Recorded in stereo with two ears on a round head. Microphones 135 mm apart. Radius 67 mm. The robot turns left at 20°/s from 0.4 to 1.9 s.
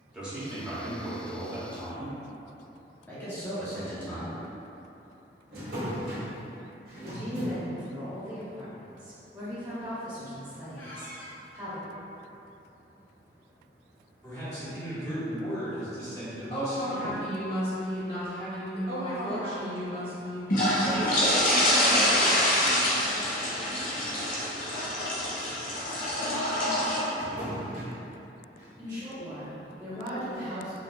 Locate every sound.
0.1 s a man speaking: 5° right (ahead or behind), 0.9 m; by 2.2 s 15° right (ahead or behind), 0.9 m
3.1 s a man speaking: 15° left (ahead or behind), 1.1 m
5.5 s a drawer: 65° right (ahead or behind), 1.1 m
7.0 s a woman speaking: 25° right (ahead or behind), 0.8 m
10.8 s a squeak: 80° left, 0.7 m
14.2 s a man speaking: 20° left (ahead or behind), 1.4 m
16.5 s a woman speaking: 35° left (ahead or behind), 1.2 m
18.9 s a woman speaking: 60° right (ahead or behind), 1.6 m
20.5 s a toilet flushing: 55° left (ahead or behind), 0.8 m
27.2 s a drawer: 45° right (ahead or behind), 1.0 m
28.8 s a woman speaking: 30° right (ahead or behind), 1.1 m